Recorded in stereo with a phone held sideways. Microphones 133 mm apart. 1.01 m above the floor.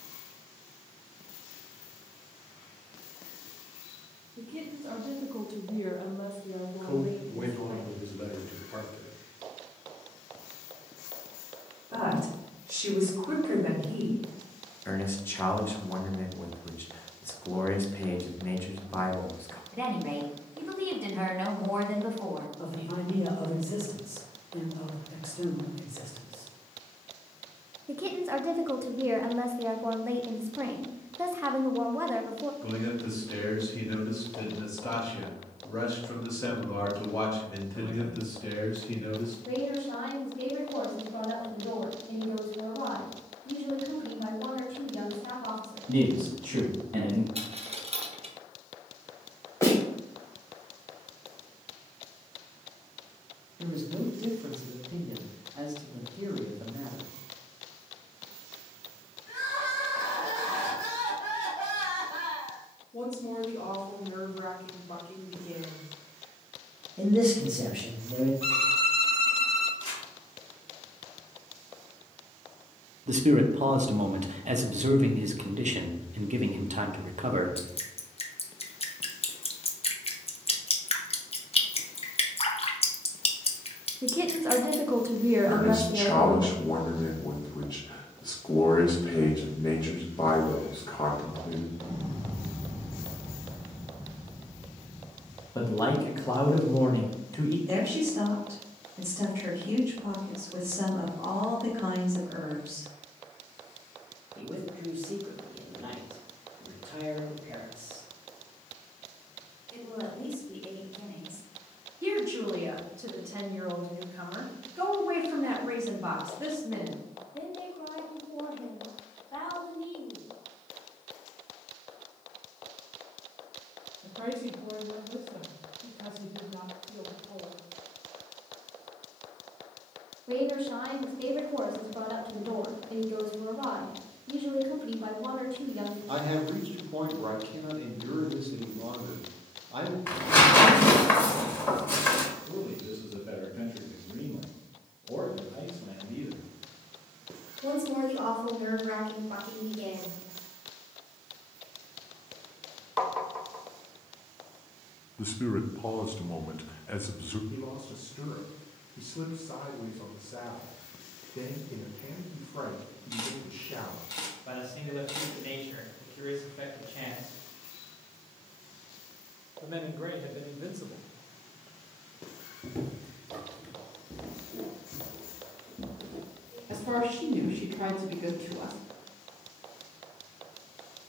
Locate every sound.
4.4 s a woman speaking: 60° right (ahead or behind), 1.1 m; by 7.8 s 75° left (ahead or behind), 2 m
6.8 s a man speaking: 15° left (ahead or behind), 1.6 m
11.9 s a woman speaking: 20° right (ahead or behind), 2.5 m
14.8 s a man speaking: 15° left (ahead or behind), 0.7 m
19.7 s a woman speaking: 15° right (ahead or behind), 1.4 m
22.6 s a man speaking: 45° left (ahead or behind), 1.9 m
27.9 s a woman speaking: 20° right (ahead or behind), 0.6 m
32.6 s a man speaking: 25° left (ahead or behind), 1.4 m
37.7 s a man speaking: 65° left (ahead or behind), 2.0 m
39.5 s a woman speaking: 65° left (ahead or behind), 1.8 m
45.9 s a man speaking: 70° right (ahead or behind), 1.2 m
47.4 s a dropped coin: 50° right (ahead or behind), 0.6 m
49.6 s a snare drum: 20° left (ahead or behind), 2.5 m
53.6 s a man speaking: 30° right (ahead or behind), 1.0 m
59.3 s crying: 25° right (ahead or behind), 2.0 m
62.9 s a woman speaking: 60° left (ahead or behind), 1.9 m
67.0 s a man speaking: 5° right (ahead or behind), 1.4 m
68.4 s a violin: 50° left (ahead or behind), 1.6 m
69.8 s crumpling: 35° left (ahead or behind), 1.9 m
73.1 s a man speaking: 60° right (ahead or behind), 0.7 m
77.6 s dripping: 50° left (ahead or behind), 0.6 m
84.0 s a woman speaking: 20° right (ahead or behind), 0.7 m
85.5 s a man speaking: 30° left (ahead or behind), 0.8 m
91.8 s an explosion: 20° right (ahead or behind), 1.2 m
95.5 s a man speaking: 25° left (ahead or behind), 0.9 m
97.7 s a woman speaking: 20° right (ahead or behind), 2 m
104.3 s a man speaking: 15° right (ahead or behind), 1.3 m
109.7 s a woman speaking: 15° left (ahead or behind), 2.5 m
112.0 s a woman speaking: 20° right (ahead or behind), 1.4 m
117.3 s a woman speaking: 35° left (ahead or behind), 1.7 m
124.0 s a woman speaking: 60° right (ahead or behind), 1.7 m
130.3 s a woman speaking: 40° right (ahead or behind), 1.2 m
136.1 s a man speaking: 40° right (ahead or behind), 0.9 m
140.1 s tearing paper: 15° left (ahead or behind), 0.9 m
142.5 s a man speaking: 15° right (ahead or behind), 1.0 m
147.6 s a woman speaking: 55° right (ahead or behind), 1.4 m
153.0 s tapping: centre (ahead or behind), 0.5 m
155.2 s a man speaking: 15° left (ahead or behind), 0.5 m
157.5 s a man speaking: 40° left (ahead or behind), 0.9 m
163.1 s a camera shutter: 25° left (ahead or behind), 1.0 m
164.4 s a man speaking: 60° left (ahead or behind), 1.5 m
169.6 s a man speaking: 25° right (ahead or behind), 0.9 m
172.6 s footsteps: 5° left (ahead or behind), 1.2 m; by 177.6 s 35° right (ahead or behind), 2 m
176.7 s a woman speaking: 55° right (ahead or behind), 1.1 m